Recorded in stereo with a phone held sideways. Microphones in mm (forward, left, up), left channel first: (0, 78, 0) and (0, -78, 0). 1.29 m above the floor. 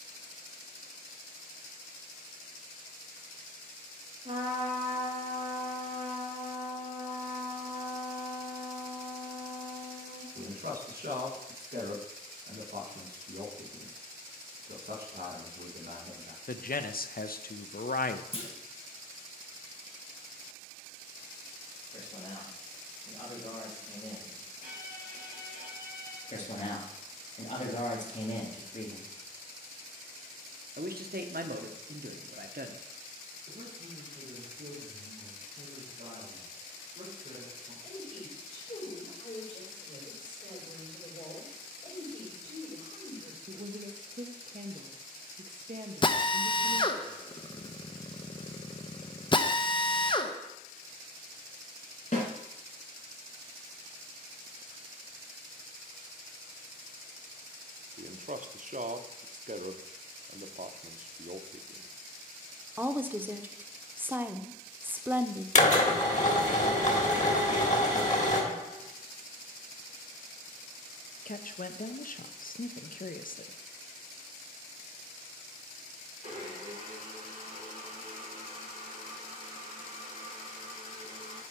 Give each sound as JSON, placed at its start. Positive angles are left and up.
{"t": 4.2, "sound": "a trumpet", "side_deg": -40, "distance_m": 1.8}
{"t": 10.3, "sound": "a man speaking", "side_deg": -75, "distance_m": 1.6}
{"t": 16.5, "sound": "a man speaking", "side_deg": 70, "distance_m": 0.6}
{"t": 18.3, "sound": "a clunk", "side_deg": 35, "distance_m": 1.3}
{"t": 21.9, "sound": "a man speaking", "side_deg": 45, "distance_m": 2.5}
{"t": 24.6, "sound": "a violin", "side_deg": -70, "distance_m": 3.5}
{"t": 26.3, "sound": "a man speaking", "side_deg": 55, "distance_m": 2.5}
{"t": 30.8, "sound": "a man speaking", "side_deg": -75, "distance_m": 0.7}
{"t": 33.5, "sound": "a man speaking", "side_deg": -50, "distance_m": 4.0}
{"t": 37.8, "sound": "a woman speaking", "side_deg": 60, "distance_m": 4.5}
{"t": 43.5, "sound": "a woman speaking", "side_deg": -60, "distance_m": 0.7}
{"t": 46.0, "sound": "a drill", "side_deg": 30, "distance_m": 0.6}
{"t": 52.1, "sound": "a snare drum", "side_deg": 50, "distance_m": 3.0}
{"t": 58.0, "sound": "a man speaking", "side_deg": -55, "distance_m": 0.5}
{"t": 62.8, "sound": "a woman speaking", "side_deg": -10, "distance_m": 0.5}
{"t": 65.5, "sound": "a drill", "side_deg": 50, "distance_m": 1.5}
{"t": 71.2, "sound": "a woman speaking", "side_deg": 60, "distance_m": 0.6}
{"t": 76.2, "sound": "a blender", "side_deg": -55, "distance_m": 4.5}